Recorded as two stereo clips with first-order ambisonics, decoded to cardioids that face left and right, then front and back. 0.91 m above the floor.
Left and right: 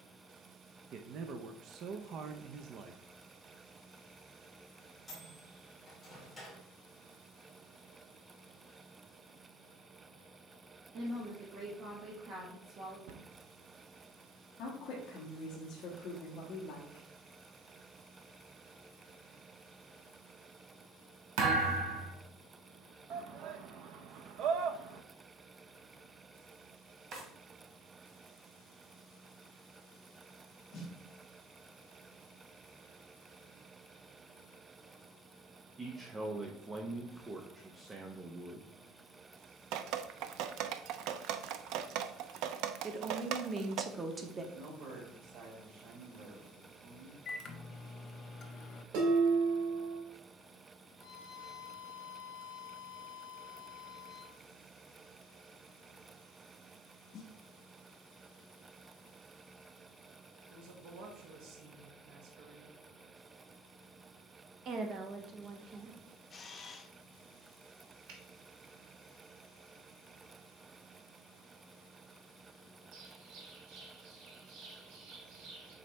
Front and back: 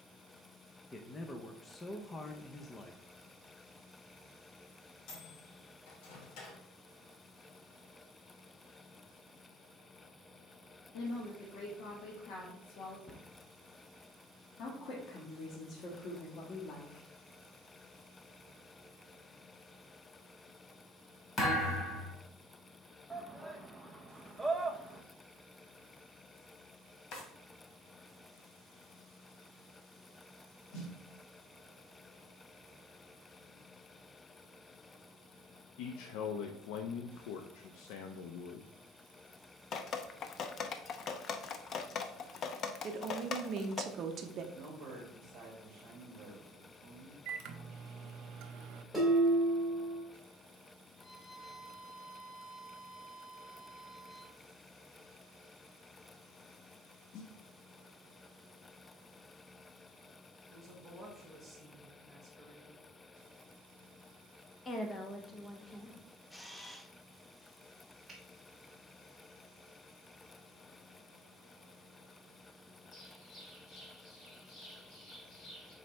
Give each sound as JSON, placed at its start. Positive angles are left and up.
{"t": 0.9, "sound": "a man speaking", "azimuth_deg": -65, "distance_m": 0.6}
{"t": 5.1, "sound": "a microwave", "azimuth_deg": 5, "distance_m": 2.5}
{"t": 10.9, "sound": "a woman speaking", "azimuth_deg": -30, "distance_m": 1.2}
{"t": 13.1, "sound": "a cupboard door", "azimuth_deg": -75, "distance_m": 0.7}
{"t": 14.6, "sound": "a woman speaking", "azimuth_deg": 40, "distance_m": 1.5}
{"t": 21.4, "sound": "a thud", "azimuth_deg": -70, "distance_m": 1.8}
{"t": 23.1, "sound": "a shout", "azimuth_deg": -90, "distance_m": 0.7}
{"t": 27.1, "sound": "a drawer", "azimuth_deg": -35, "distance_m": 1.7}
{"t": 30.7, "sound": "a snare drum", "azimuth_deg": 25, "distance_m": 2.5}
{"t": 35.8, "sound": "a man speaking", "azimuth_deg": -15, "distance_m": 0.6}
{"t": 39.7, "sound": "dripping", "azimuth_deg": -55, "distance_m": 0.5}
{"t": 42.8, "sound": "a woman speaking", "azimuth_deg": -155, "distance_m": 0.8}
{"t": 44.5, "sound": "a man speaking", "azimuth_deg": -120, "distance_m": 3.0}
{"t": 47.2, "sound": "a microwave", "azimuth_deg": 145, "distance_m": 0.8}
{"t": 48.9, "sound": "dishes clattering", "azimuth_deg": -85, "distance_m": 2.0}
{"t": 51.0, "sound": "a violin", "azimuth_deg": 65, "distance_m": 1.0}
{"t": 57.1, "sound": "a snare drum", "azimuth_deg": 30, "distance_m": 0.9}
{"t": 60.5, "sound": "a man speaking", "azimuth_deg": -85, "distance_m": 1.3}
{"t": 64.7, "sound": "a woman speaking", "azimuth_deg": -60, "distance_m": 0.9}
{"t": 66.3, "sound": "a camera shutter", "azimuth_deg": 75, "distance_m": 0.5}
{"t": 68.1, "sound": "a finger snap", "azimuth_deg": -100, "distance_m": 1.6}
{"t": 72.9, "sound": "a bird", "azimuth_deg": -65, "distance_m": 2.0}